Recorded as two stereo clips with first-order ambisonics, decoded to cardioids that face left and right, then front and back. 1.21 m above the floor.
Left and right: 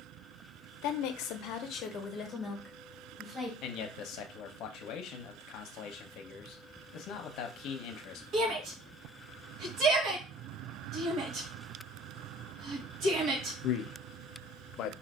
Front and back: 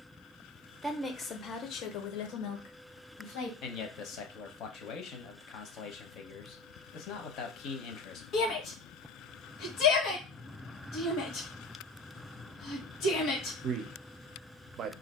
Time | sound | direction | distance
0.8 | a woman speaking | 95° left | 0.8 m
3.6 | a man speaking | 50° left | 0.9 m
8.3 | a shout | 45° right | 1.5 m
13.6 | a man speaking | 130° left | 0.5 m